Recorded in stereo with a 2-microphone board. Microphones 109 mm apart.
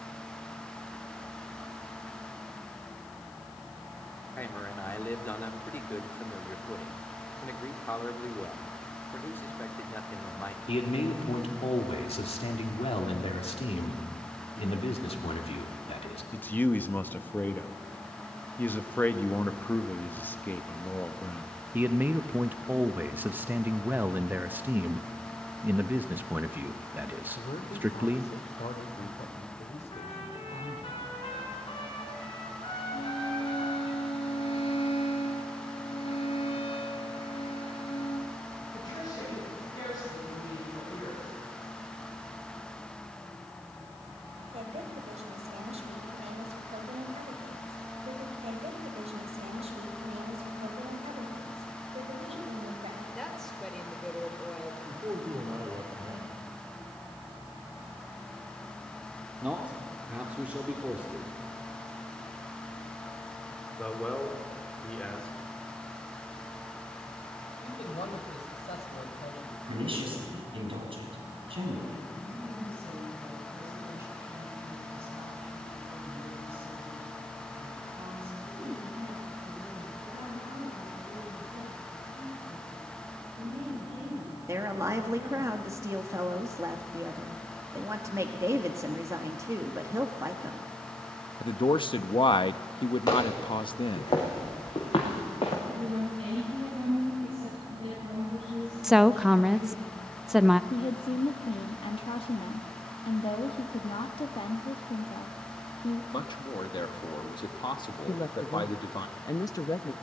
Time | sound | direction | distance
4.4 | a man speaking | 20° left (ahead or behind) | 1.6 m
10.7 | a man speaking | 65° left (ahead or behind) | 2.5 m
16.3 | a man speaking | 15° left (ahead or behind) | 0.9 m
21.7 | a man speaking | 15° right (ahead or behind) | 0.6 m
27.4 | a man speaking | 75° left (ahead or behind) | 2.5 m
29.9 | a trumpet | 50° left (ahead or behind) | 7.5 m
32.9 | a violin | 60° left (ahead or behind) | 1.5 m
38.7 | a woman speaking | 35° left (ahead or behind) | 9 m
44.5 | a woman speaking | 85° right | 3.5 m
48.4 | a woman speaking | 70° right (ahead or behind) | 4.5 m
53.1 | a woman speaking | 5° left (ahead or behind) | 3.5 m
54.9 | a man speaking | 30° right (ahead or behind) | 2.5 m
59.4 | a man speaking | 10° right (ahead or behind) | 1.7 m
63.8 | a man speaking | 10° left (ahead or behind) | 3 m
67.6 | a man speaking | 75° left (ahead or behind) | 4 m
69.7 | a woman speaking | 55° right (ahead or behind) | 5.5 m
72.1 | a woman speaking | 20° right (ahead or behind) | 6 m
78.5 | a woman speaking | 40° right (ahead or behind) | 9.5 m
84.5 | a woman speaking | 25° right (ahead or behind) | 1.2 m
91.4 | a man speaking | 50° left (ahead or behind) | 0.7 m
93.1 | footsteps | 40° left (ahead or behind) | 4.5 m
95.6 | a woman speaking | 55° right (ahead or behind) | 8.5 m
98.8 | a woman speaking | 5° right (ahead or behind) | 0.5 m
100.7 | a woman speaking | 55° left (ahead or behind) | 1.0 m
106.1 | a man speaking | 45° left (ahead or behind) | 1.1 m
108.1 | a woman speaking | 35° left (ahead or behind) | 0.6 m